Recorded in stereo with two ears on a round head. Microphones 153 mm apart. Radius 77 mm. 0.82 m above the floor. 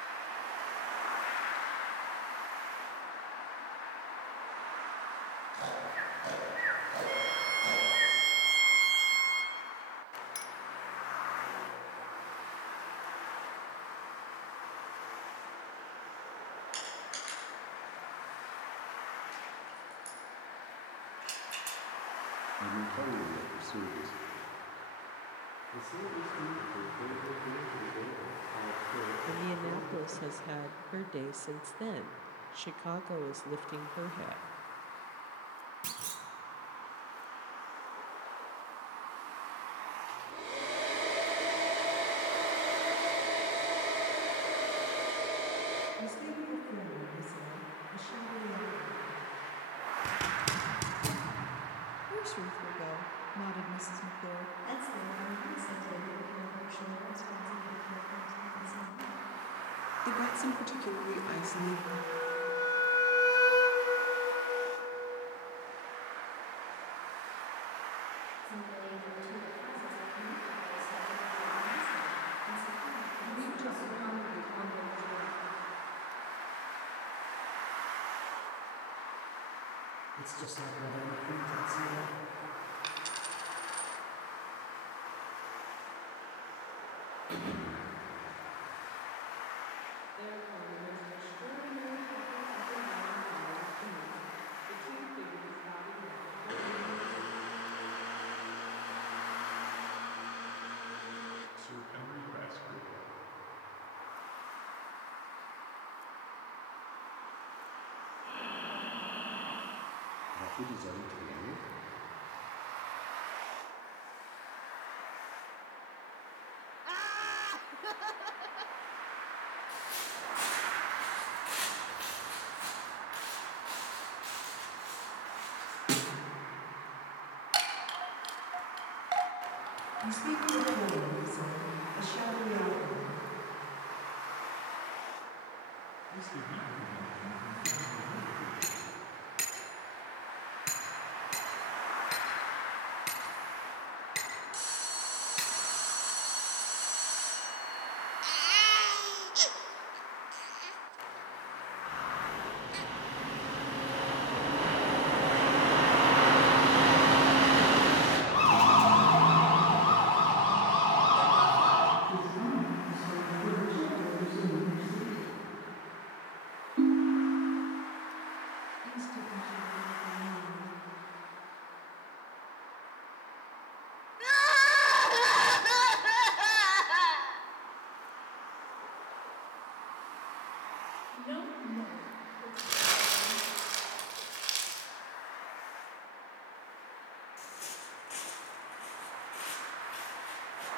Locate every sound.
5.5 s snoring: 65° right (ahead or behind), 5.5 m
7.1 s a violin: 55° right (ahead or behind), 3 m
10.3 s a clink: 25° left (ahead or behind), 0.9 m
16.7 s crushing: 65° right (ahead or behind), 8.5 m
21.2 s a rattle: 50° right (ahead or behind), 2.0 m
22.6 s a man speaking: 60° right (ahead or behind), 1.4 m
25.7 s a man speaking: 70° left (ahead or behind), 2.5 m
29.3 s a woman speaking: 40° right (ahead or behind), 0.6 m
35.8 s a clunk: 45° right (ahead or behind), 1.3 m
40.1 s a hair dryer: 80° right, 9.5 m
46.0 s a woman speaking: 85° left, 6.5 m
50.0 s a zipper: 50° right (ahead or behind), 2 m
52.1 s a woman speaking: 35° left (ahead or behind), 1.1 m
54.6 s a woman speaking: 50° left (ahead or behind), 6 m
60.0 s a woman speaking: 60° left (ahead or behind), 1.7 m
61.9 s a flute: 20° left (ahead or behind), 1.1 m
68.4 s a woman speaking: 85° right, 10 m
73.2 s a woman speaking: 70° right (ahead or behind), 5 m
80.2 s a man speaking: 80° left, 5.5 m
82.8 s a dropped coin: 30° right (ahead or behind), 1.4 m
87.3 s a thud: 45° right (ahead or behind), 7.5 m
90.2 s a woman speaking: 35° right (ahead or behind), 3 m
96.5 s a blender: 80° left, 2.5 m
101.6 s a man speaking: 70° right (ahead or behind), 5 m
108.2 s breathing: 10° left (ahead or behind), 0.6 m
110.3 s a man speaking: 45° right (ahead or behind), 1.6 m
116.8 s laughter: 15° right (ahead or behind), 0.5 m
119.7 s footsteps: 25° left (ahead or behind), 5.5 m; by 125.8 s 45° right (ahead or behind), 8 m
125.9 s a snare drum: 70° right (ahead or behind), 1.2 m
127.5 s a chime: 30° right (ahead or behind), 2 m
130.0 s a woman speaking: 65° right (ahead or behind), 5.5 m
136.1 s a man speaking: 85° left, 6 m
137.7 s hammering: 5° right (ahead or behind), 3.5 m
144.5 s a bell: 35° right (ahead or behind), 6.5 m
148.2 s a baby crying: 65° right (ahead or behind), 0.9 m
151.8 s a bird: 45° right (ahead or behind), 6.5 m
158.3 s a siren: 45° left (ahead or behind), 2 m; by 161.9 s 25° left (ahead or behind), 6 m
162.0 s a woman speaking: 20° right (ahead or behind), 7.5 m
166.8 s a ringtone: 60° right (ahead or behind), 0.6 m
168.8 s a woman speaking: 70° right (ahead or behind), 4.5 m
174.2 s crying: 5° left (ahead or behind), 1.5 m
181.1 s a woman speaking: 15° left (ahead or behind), 4 m
182.6 s crumpling: 80° right, 3.5 m
187.4 s footsteps: 40° left (ahead or behind), 2.0 m; by 190.7 s 45° left (ahead or behind), 4 m